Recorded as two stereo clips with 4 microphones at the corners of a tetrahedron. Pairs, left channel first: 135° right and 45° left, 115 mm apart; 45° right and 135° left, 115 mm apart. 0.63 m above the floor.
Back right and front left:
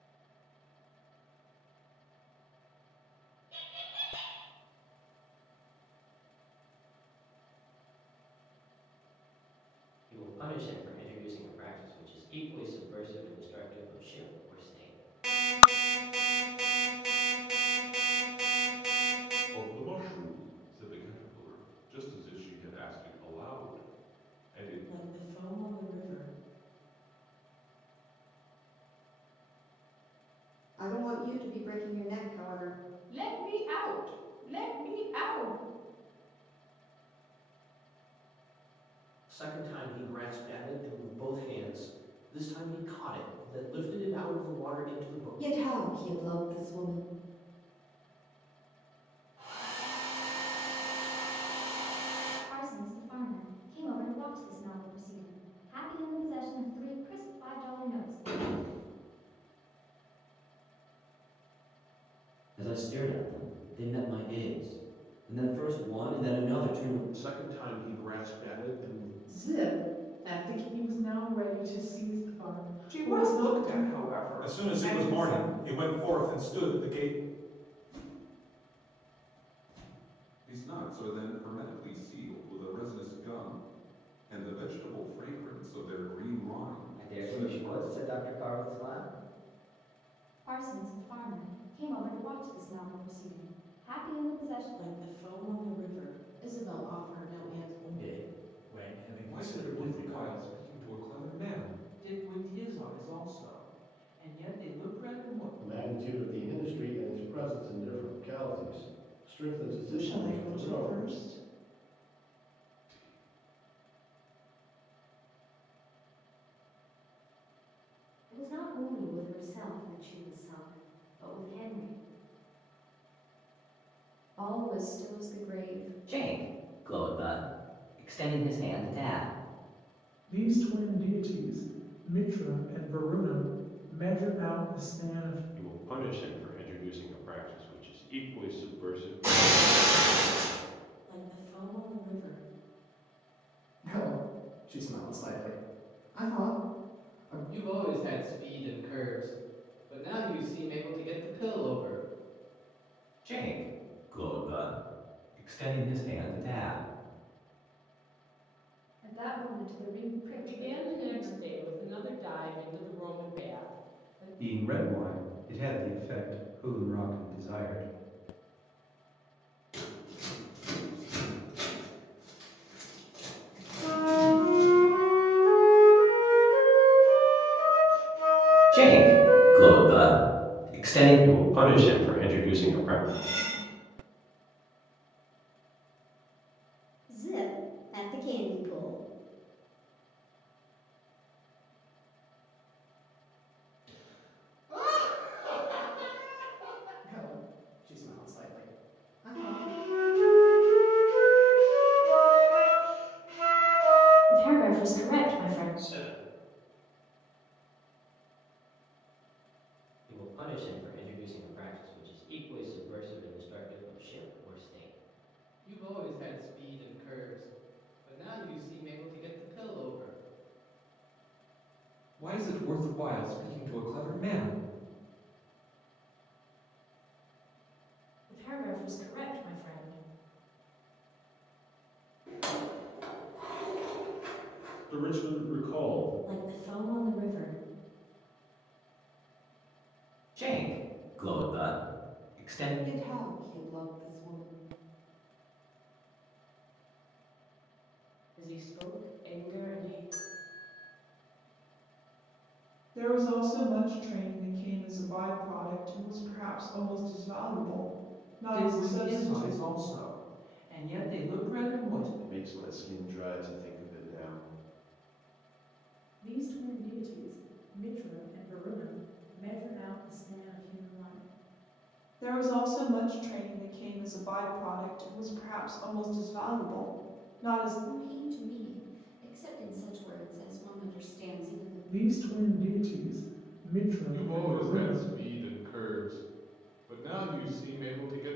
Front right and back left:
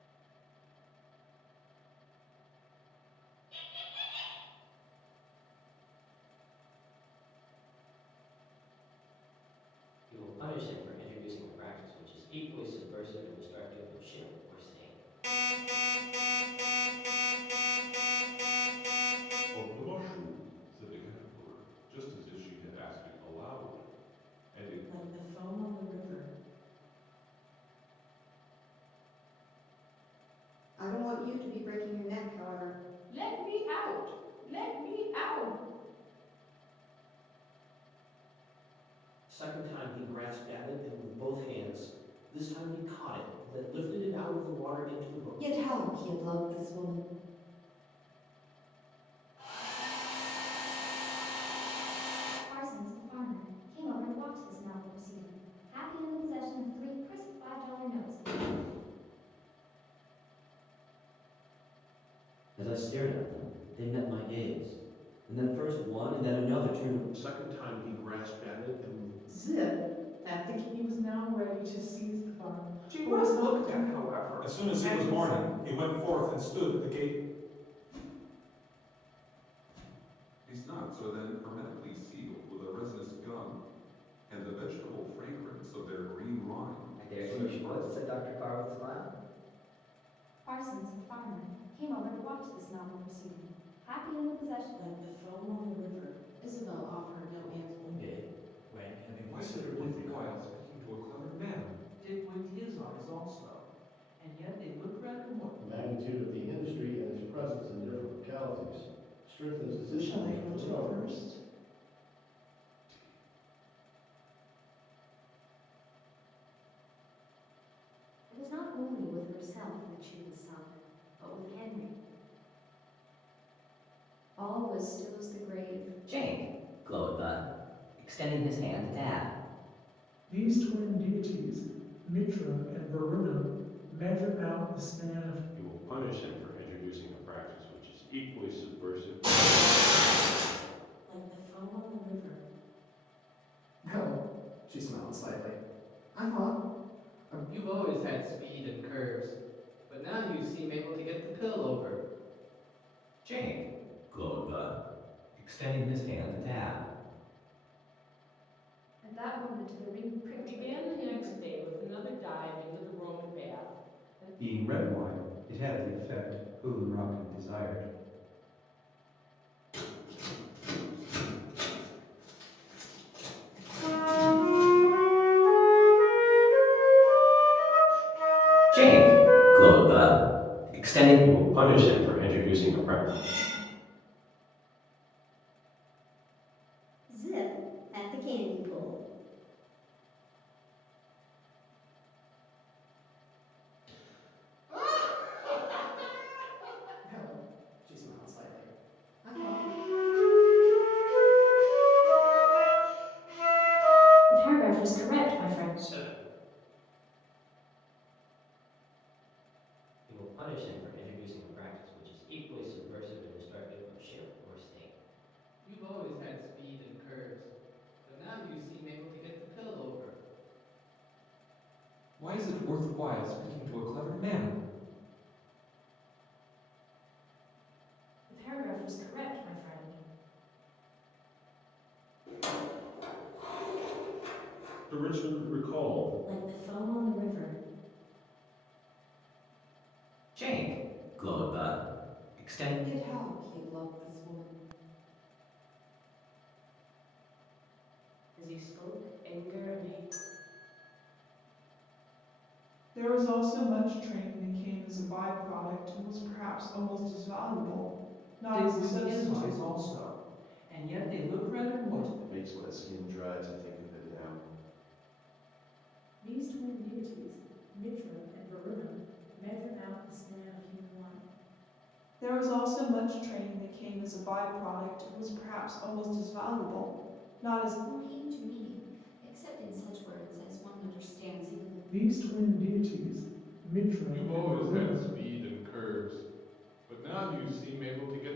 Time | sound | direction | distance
3.5 | laughter | 20° left | 0.7 m
10.1 | a man speaking | 55° right | 1.0 m
15.2 | an alarm clock | 130° left | 0.5 m
19.5 | a man speaking | 35° right | 1.6 m
24.9 | a woman speaking | 165° right | 0.7 m
30.8 | a woman speaking | 10° left | 1.8 m
33.1 | a woman speaking | 10° right | 0.6 m
39.3 | a man speaking | 135° left | 1.6 m
45.4 | a woman speaking | 145° left | 1.2 m
49.4 | a hair dryer | 20° left | 1.6 m
52.5 | a woman speaking | 130° left | 1.6 m
58.2 | a thud | 35° left | 1.7 m
62.6 | a man speaking | 30° right | 1.9 m
67.1 | a man speaking | 60° left | 0.6 m
69.3 | a woman speaking | 85° left | 1.0 m
70.7 | a woman speaking | 30° left | 1.9 m
72.9 | a woman speaking | 175° left | 0.8 m
74.4 | a man speaking | 170° right | 1.6 m
76.1 | a whoosh | straight ahead | 0.8 m
80.5 | a man speaking | 35° left | 1.7 m
87.0 | a man speaking | 40° left | 1.2 m
90.5 | a woman speaking | 30° left | 1.9 m
94.8 | a woman speaking | 145° left | 1.3 m
96.4 | a woman speaking | 5° left | 1.6 m
97.8 | a man speaking | 50° left | 1.4 m
99.3 | a man speaking | 150° right | 0.8 m
102.0 | a woman speaking | 25° left | 1.9 m
105.6 | a man speaking | 115° left | 0.9 m
109.9 | a woman speaking | 15° right | 1.7 m
112.9 | whispering | 115° left | 1.4 m
118.3 | a woman speaking | 155° left | 1.5 m
124.4 | a woman speaking | 15° left | 0.7 m
126.1 | a man speaking | 150° left | 1.4 m
130.3 | a woman speaking | 45° left | 1.4 m
135.6 | a man speaking | 65° right | 0.6 m
139.2 | breaking glass | 105° left | 0.7 m
141.1 | a woman speaking | 25° left | 1.8 m
143.8 | a man speaking | 65° right | 1.3 m
147.5 | a man speaking | 160° right | 1.6 m
153.2 | a man speaking | 140° left | 1.7 m
159.0 | a woman speaking | 50° left | 0.8 m
160.4 | a woman speaking | 10° left | 0.6 m
164.4 | a man speaking | 105° left | 0.9 m
169.7 | scissors | 35° right | 1.2 m
173.8 | a flute | 50° left | 1.5 m
178.7 | a man speaking | 175° right | 0.7 m
181.2 | a man speaking | 135° left | 0.8 m
183.1 | cutlery clinking | 70° right | 0.8 m
187.1 | a woman speaking | 175° right | 0.6 m
193.9 | laughter | 30° left | 1.8 m
197.0 | a man speaking | 140° left | 0.7 m
199.3 | a flute | 50° left | 1.1 m
204.3 | a woman speaking | straight behind | 1.5 m
205.8 | a man speaking | 20° left | 1.8 m
210.1 | a man speaking | 90° left | 1.1 m
215.7 | a man speaking | 25° right | 1.0 m
222.2 | a man speaking | 65° right | 0.9 m
228.3 | a woman speaking | 175° left | 1.4 m
232.3 | keys jangling | 35° right | 0.7 m
234.9 | a man speaking | 160° right | 1.4 m
236.3 | a woman speaking | 15° left | 1.0 m
240.4 | a man speaking | 50° left | 0.7 m
242.8 | a woman speaking | 20° right | 1.4 m
248.4 | a woman speaking | 160° right | 0.7 m
250.1 | a bell | 140° right | 1.3 m
252.9 | a woman speaking | 40° left | 0.8 m
258.5 | a woman speaking | 35° left | 1.8 m
262.2 | a man speaking | 100° left | 0.8 m
266.2 | a woman speaking | 10° right | 1.6 m
272.2 | a woman speaking | 95° right | 0.7 m
277.9 | a woman speaking | 30° right | 1.4 m
281.9 | a woman speaking | 70° left | 0.6 m
284.1 | a man speaking | 70° left | 0.6 m